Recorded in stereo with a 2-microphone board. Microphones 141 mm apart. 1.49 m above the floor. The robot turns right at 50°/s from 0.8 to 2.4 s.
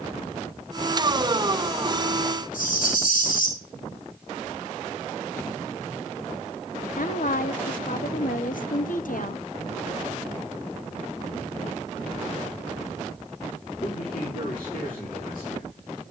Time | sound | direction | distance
2.5 | a rattle | 80° left | 9 m
7.0 | a woman speaking | 75° left (ahead or behind) | 0.8 m
13.8 | a man speaking | 75° left (ahead or behind) | 4.5 m